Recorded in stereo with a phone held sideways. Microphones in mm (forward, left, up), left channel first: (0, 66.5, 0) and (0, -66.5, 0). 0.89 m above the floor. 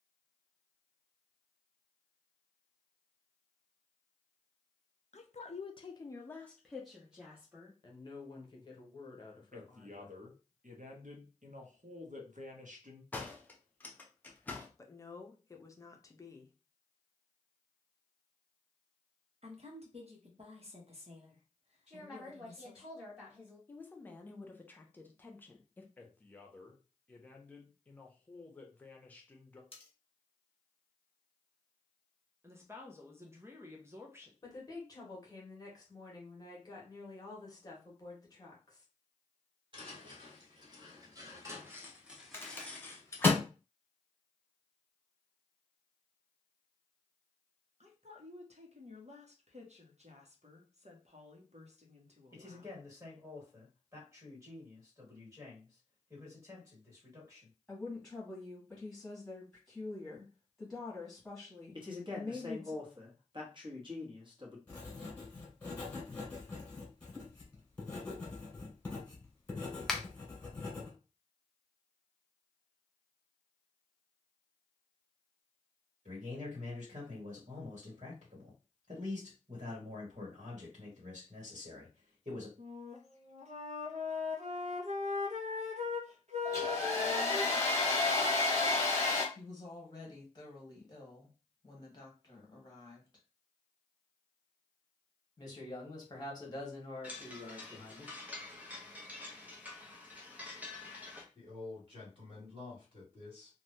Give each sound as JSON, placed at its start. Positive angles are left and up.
{"t": 5.1, "sound": "a woman speaking", "side_deg": 60, "distance_m": 0.6}
{"t": 7.8, "sound": "a woman speaking", "side_deg": 35, "distance_m": 0.8}
{"t": 9.5, "sound": "a man speaking", "side_deg": -70, "distance_m": 0.7}
{"t": 13.1, "sound": "a door slam", "side_deg": 15, "distance_m": 0.5}
{"t": 14.8, "sound": "a woman speaking", "side_deg": 25, "distance_m": 0.5}
{"t": 19.4, "sound": "a woman speaking", "side_deg": -50, "distance_m": 0.8}
{"t": 21.9, "sound": "a woman speaking", "side_deg": 0, "distance_m": 1.4}
{"t": 23.7, "sound": "a woman speaking", "side_deg": 15, "distance_m": 0.5}
{"t": 26.0, "sound": "a man speaking", "side_deg": 10, "distance_m": 0.8}
{"t": 29.7, "sound": "cutlery clinking", "side_deg": 45, "distance_m": 0.9}
{"t": 32.4, "sound": "a woman speaking", "side_deg": -20, "distance_m": 0.5}
{"t": 34.4, "sound": "a woman speaking", "side_deg": 30, "distance_m": 1.1}
{"t": 39.7, "sound": "footsteps", "side_deg": -40, "distance_m": 1.7}
{"t": 42.3, "sound": "a rattle", "side_deg": 15, "distance_m": 1.0}
{"t": 47.8, "sound": "a woman speaking", "side_deg": -55, "distance_m": 0.8}
{"t": 52.3, "sound": "a man speaking", "side_deg": -25, "distance_m": 1.5}
{"t": 57.7, "sound": "a woman speaking", "side_deg": 5, "distance_m": 1.7}
{"t": 61.7, "sound": "a man speaking", "side_deg": -35, "distance_m": 1.1}
{"t": 64.7, "sound": "writing", "side_deg": 10, "distance_m": 1.5}
{"t": 69.9, "sound": "a finger snap", "side_deg": 5, "distance_m": 0.6}
{"t": 76.0, "sound": "a man speaking", "side_deg": -55, "distance_m": 1.2}
{"t": 82.6, "sound": "a flute", "side_deg": -55, "distance_m": 0.6}
{"t": 86.5, "sound": "a hair dryer", "side_deg": 25, "distance_m": 1.2}
{"t": 89.3, "sound": "a woman speaking", "side_deg": 30, "distance_m": 1.4}
{"t": 95.4, "sound": "a man speaking", "side_deg": 30, "distance_m": 1.2}
{"t": 97.0, "sound": "a chime", "side_deg": -10, "distance_m": 0.7}
{"t": 101.3, "sound": "a man speaking", "side_deg": -40, "distance_m": 1.7}